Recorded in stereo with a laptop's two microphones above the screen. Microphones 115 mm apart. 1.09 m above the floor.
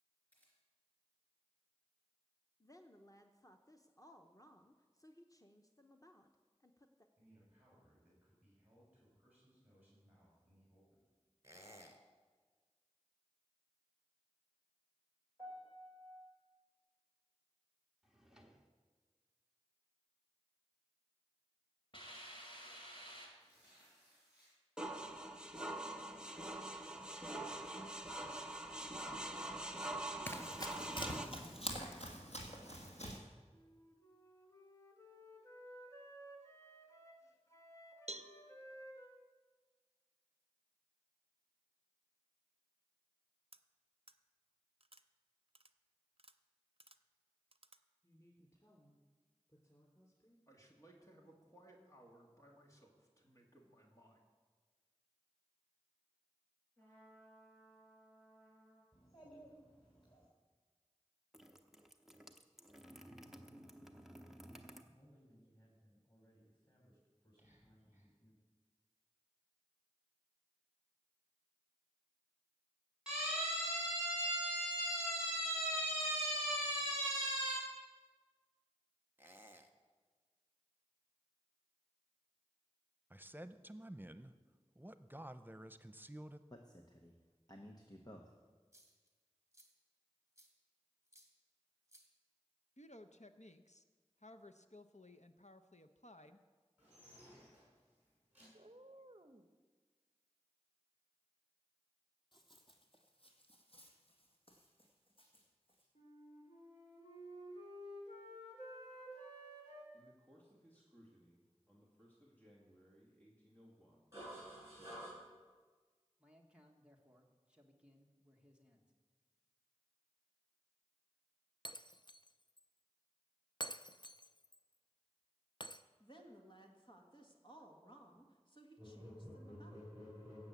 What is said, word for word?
Then the lad thought this all wrong, so he changed them about and put the You need a powder that could be held to a person's nose and mouth in the open. You needn't tell me, but Zarathustra? I should like to have a quiet hour by myself to make up my mind. Only when he had an already established personal passion in his youth. I said to my men, what god there is concealed at... What, said Teddy? I need to do both. Judo techniques, however skillfully and powerfully applied, in the course of his scrutiny, on the first of January, eighteen oh one. My account, therefore, shall begin where his ends. Then the lad thought this all wrong, so he changed them about.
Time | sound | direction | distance
0.3 | a camera shutter | 15° left (ahead or behind) | 3.5 m
2.6 | a woman speaking | 30° left (ahead or behind) | 0.9 m
7.2 | a man speaking | 15° right (ahead or behind) | 7 m
11.4 | a squeak | 25° right (ahead or behind) | 1.5 m
15.4 | a piano | 30° left (ahead or behind) | 5 m
18.0 | a drawer | 5° right (ahead or behind) | 1.0 m
21.9 | a hiss | 50° left (ahead or behind) | 2.5 m
23.4 | tearing paper | 10° right (ahead or behind) | 7.5 m
24.8 | dishes clattering | 5° right (ahead or behind) | 0.8 m
30.3 | running footsteps | 20° left (ahead or behind) | 1.2 m
33.5 | a flute | 30° left (ahead or behind) | 1.8 m
38.1 | a cowbell | 65° right (ahead or behind) | 0.7 m
43.5 | cutlery clinking | 55° right (ahead or behind) | 0.6 m
48.0 | a woman speaking | 25° left (ahead or behind) | 3.5 m
50.5 | a man speaking | 30° left (ahead or behind) | 1.9 m
56.8 | a trumpet | 15° left (ahead or behind) | 5.5 m
58.9 | a child speaking | 50° left (ahead or behind) | 3.5 m
61.3 | dripping | centre (ahead or behind) | 0.7 m
64.9 | a man speaking | 40° left (ahead or behind) | 4 m
67.4 | whispering | 75° left (ahead or behind) | 7.5 m
73.1 | a siren | 5° right (ahead or behind) | 7.5 m
79.2 | a squeak | 20° right (ahead or behind) | 0.7 m
83.1 | a man speaking | 15° right (ahead or behind) | 0.7 m
86.5 | a man speaking | 35° left (ahead or behind) | 0.9 m
88.7 | a dropped coin | 25° right (ahead or behind) | 1.8 m
92.8 | a woman speaking | 80° left | 0.6 m
96.8 | dishes clattering | 15° right (ahead or behind) | 7 m
98.5 | a cat meowing | 60° right (ahead or behind) | 0.7 m
102.3 | running footsteps | 40° left (ahead or behind) | 1.6 m
106.0 | a flute | 80° left | 3.5 m
109.9 | a man speaking | 15° left (ahead or behind) | 2 m
114.1 | dishes clattering | 20° right (ahead or behind) | 8 m
116.2 | a man speaking | 10° right (ahead or behind) | 1.4 m
121.7 | breaking glass | 40° left (ahead or behind) | 0.5 m
126.0 | a woman speaking | 40° left (ahead or behind) | 1.7 m
128.8 | laughter | 25° right (ahead or behind) | 5 m